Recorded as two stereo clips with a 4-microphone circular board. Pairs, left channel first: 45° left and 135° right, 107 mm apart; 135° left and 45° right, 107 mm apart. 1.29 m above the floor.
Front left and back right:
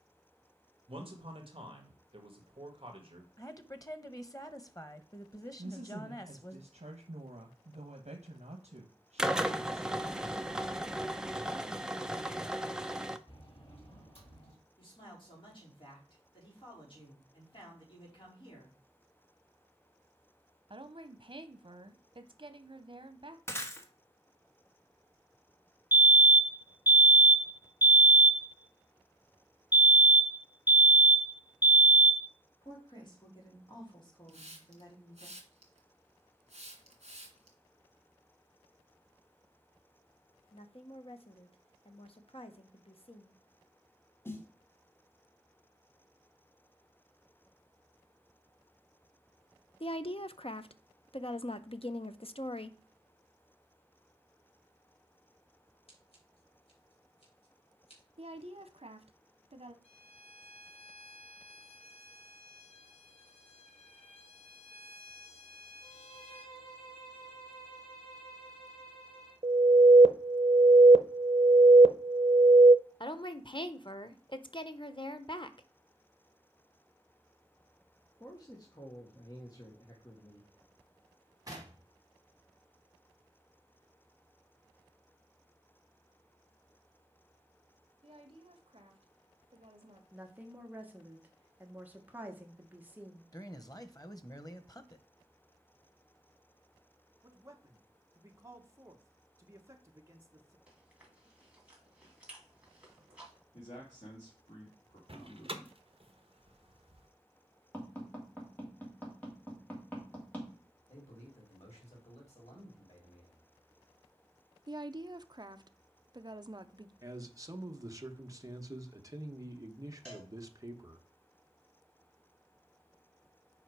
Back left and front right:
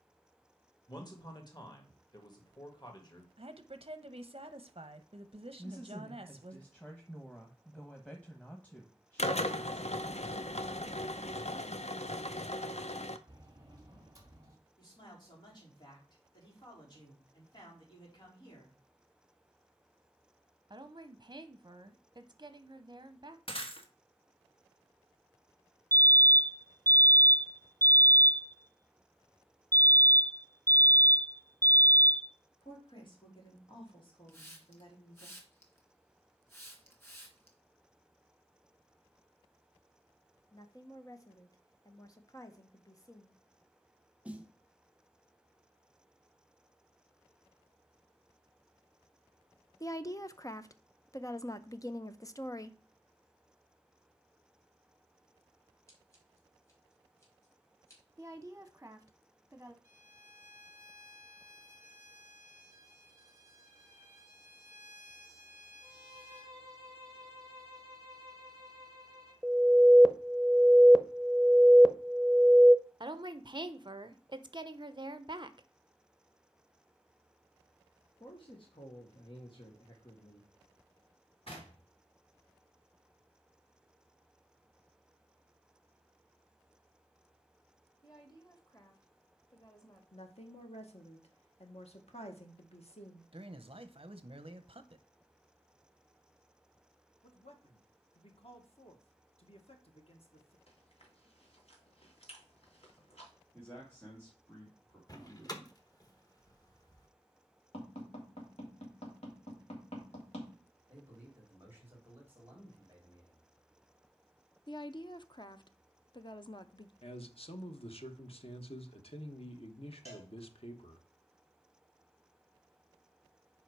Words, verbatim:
Once upon a time, there was a poor cottager. I had to pretend to be satisfied, for the position Missus of John S. was discharged Nora, though I begged her not to. You smiled so much, in fact, that he followed you and found that you had come here. I don't mind paying for her. It's getting her there and back. Poor Chris will get an awful scolding for letting me go. Nothing more resolute and more surprising could be seen. The idea of craft, but that is not the beginning of the story. The idea of craft, but that... I don't mind paying for her. It's getting her there and back. Of course it's cold, I answered equably. The idea of craft, but that is not... Nothing more resolute and more surprising could be seen. During his life, I was merely a puppet. What weapon to be called forth, to be effective against the... His accents breathed profundity. They believe that the motions of the lips alone convey the meaning. The idea of craft, but that is not the... As some of the circumstances attending the ignition of this paper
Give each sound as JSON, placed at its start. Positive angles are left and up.
{"t": 0.9, "sound": "a man speaking", "azimuth_deg": -175, "distance_m": 1.7}
{"t": 3.4, "sound": "a woman speaking", "azimuth_deg": -10, "distance_m": 0.8}
{"t": 5.6, "sound": "a woman speaking", "azimuth_deg": -145, "distance_m": 1.0}
{"t": 9.2, "sound": "a drill", "azimuth_deg": 140, "distance_m": 0.6}
{"t": 13.3, "sound": "a sliding door", "azimuth_deg": 15, "distance_m": 2.5}
{"t": 14.8, "sound": "a man speaking", "azimuth_deg": 85, "distance_m": 4.0}
{"t": 20.7, "sound": "a woman speaking", "azimuth_deg": -95, "distance_m": 0.5}
{"t": 23.5, "sound": "breaking glass", "azimuth_deg": 110, "distance_m": 1.1}
{"t": 25.9, "sound": "a fire alarm", "azimuth_deg": -70, "distance_m": 0.8}
{"t": 32.6, "sound": "a woman speaking", "azimuth_deg": 95, "distance_m": 3.5}
{"t": 34.3, "sound": "a hiss", "azimuth_deg": -155, "distance_m": 1.9}
{"t": 40.5, "sound": "a woman speaking", "azimuth_deg": 80, "distance_m": 1.1}
{"t": 44.2, "sound": "a snare drum", "azimuth_deg": 15, "distance_m": 0.9}
{"t": 49.8, "sound": "a woman speaking", "azimuth_deg": 75, "distance_m": 0.6}
{"t": 55.9, "sound": "scissors", "azimuth_deg": 75, "distance_m": 3.5}
{"t": 58.2, "sound": "a woman speaking", "azimuth_deg": -120, "distance_m": 0.7}
{"t": 59.8, "sound": "a violin", "azimuth_deg": 20, "distance_m": 1.6}
{"t": 65.8, "sound": "a violin", "azimuth_deg": 5, "distance_m": 4.5}
{"t": 69.4, "sound": "an alarm", "azimuth_deg": -140, "distance_m": 0.6}
{"t": 73.0, "sound": "a woman speaking", "azimuth_deg": 0, "distance_m": 0.7}
{"t": 78.2, "sound": "a man speaking", "azimuth_deg": 100, "distance_m": 1.5}
{"t": 81.5, "sound": "knocking", "azimuth_deg": 165, "distance_m": 2.5}
{"t": 88.0, "sound": "a woman speaking", "azimuth_deg": -175, "distance_m": 2.0}
{"t": 90.1, "sound": "a woman speaking", "azimuth_deg": 150, "distance_m": 1.5}
{"t": 93.3, "sound": "a man speaking", "azimuth_deg": -10, "distance_m": 0.9}
{"t": 97.2, "sound": "a man speaking", "azimuth_deg": 160, "distance_m": 1.4}
{"t": 100.7, "sound": "chewing", "azimuth_deg": 145, "distance_m": 2.5}
{"t": 103.5, "sound": "a man speaking", "azimuth_deg": 65, "distance_m": 2.5}
{"t": 105.1, "sound": "a door slam", "azimuth_deg": -170, "distance_m": 1.0}
{"t": 107.7, "sound": "tapping", "azimuth_deg": 120, "distance_m": 2.5}
{"t": 110.9, "sound": "a man speaking", "azimuth_deg": 25, "distance_m": 4.0}
{"t": 114.7, "sound": "a woman speaking", "azimuth_deg": 175, "distance_m": 0.6}
{"t": 117.0, "sound": "a man speaking", "azimuth_deg": 165, "distance_m": 1.0}
{"t": 120.0, "sound": "a cowbell", "azimuth_deg": 130, "distance_m": 4.5}